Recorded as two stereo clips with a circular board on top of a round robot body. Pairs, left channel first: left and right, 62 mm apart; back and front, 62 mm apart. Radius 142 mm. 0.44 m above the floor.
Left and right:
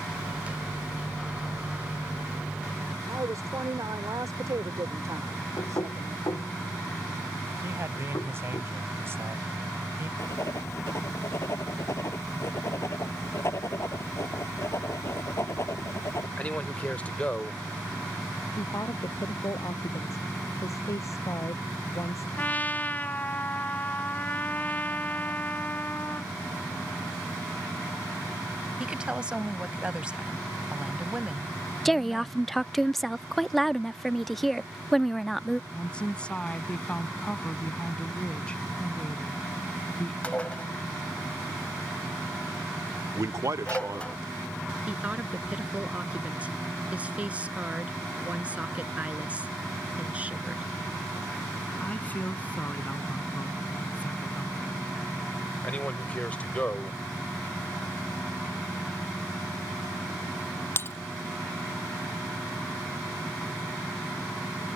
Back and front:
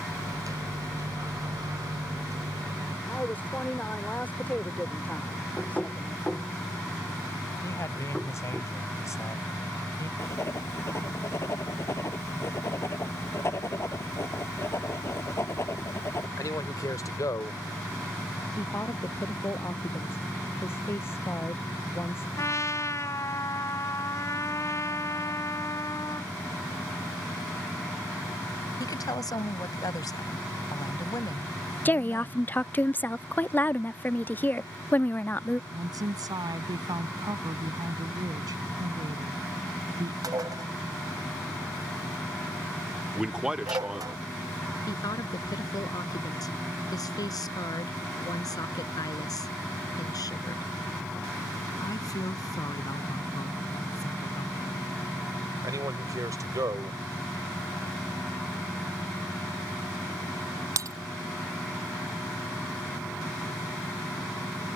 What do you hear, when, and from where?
0.1 s a microwave: 25° right
3.1 s a woman speaking: 115° right
5.6 s knocking: 105° left
7.6 s a man speaking: 140° right
10.2 s writing: 130° left
16.4 s a man speaking: 155° left
18.6 s a woman speaking: 125° left
22.4 s a trumpet: 150° left
28.8 s a woman speaking: 165° right
31.9 s a woman speaking: 175° left
35.7 s a woman speaking: 15° left
40.2 s dishes clattering: 20° left
43.1 s a man speaking: 75° right
44.9 s a woman speaking: 160° right
51.8 s a man speaking: 155° left
55.6 s a man speaking: 20° left
60.8 s breaking glass: 35° left